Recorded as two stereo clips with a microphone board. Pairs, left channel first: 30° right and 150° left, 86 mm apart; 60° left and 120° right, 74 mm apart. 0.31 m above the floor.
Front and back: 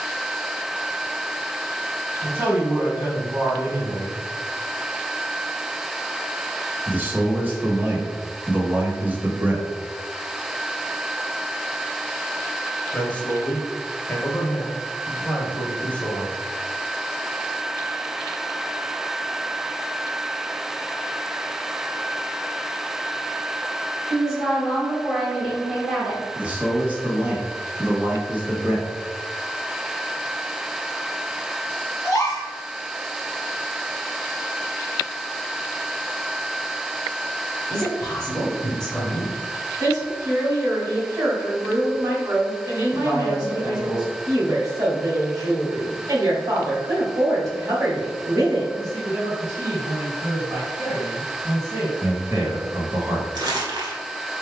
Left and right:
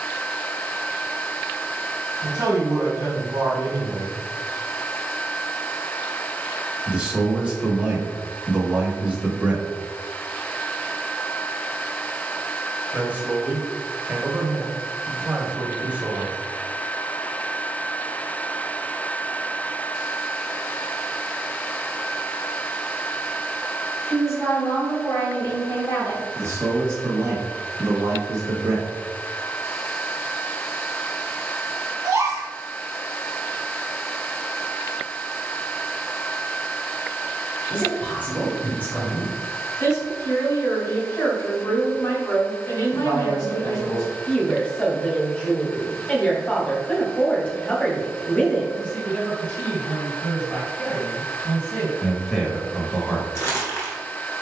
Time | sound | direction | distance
2.2 | a man speaking | 145° right | 1.9 m
6.9 | a man speaking | 170° right | 0.9 m
12.9 | a man speaking | 80° right | 0.9 m
24.1 | a woman speaking | 70° left | 1.8 m
26.4 | a man speaking | 145° right | 1.2 m
32.0 | a gasp | 80° right | 1.2 m
37.7 | a man speaking | 35° left | 1.1 m
39.8 | a woman speaking | 100° left | 1.9 m
42.9 | a man speaking | 70° left | 2.0 m
44.3 | a woman speaking | 125° left | 1.3 m
48.8 | a man speaking | 120° left | 2.0 m
52.0 | a man speaking | 135° left | 1.0 m
53.4 | crumpling | 110° left | 1.2 m